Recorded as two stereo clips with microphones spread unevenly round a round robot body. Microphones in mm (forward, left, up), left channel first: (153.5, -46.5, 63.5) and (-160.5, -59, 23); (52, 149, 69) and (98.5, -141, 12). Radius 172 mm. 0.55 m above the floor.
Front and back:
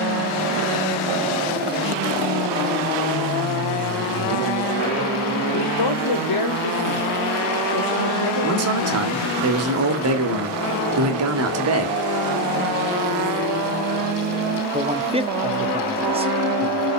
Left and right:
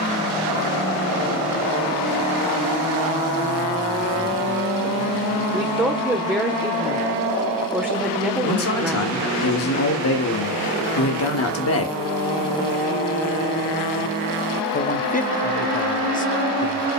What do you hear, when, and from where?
5.5 s a woman speaking: straight ahead, 1.3 m
8.4 s a man speaking: 150° left, 1.9 m
14.7 s a man speaking: 155° left, 0.7 m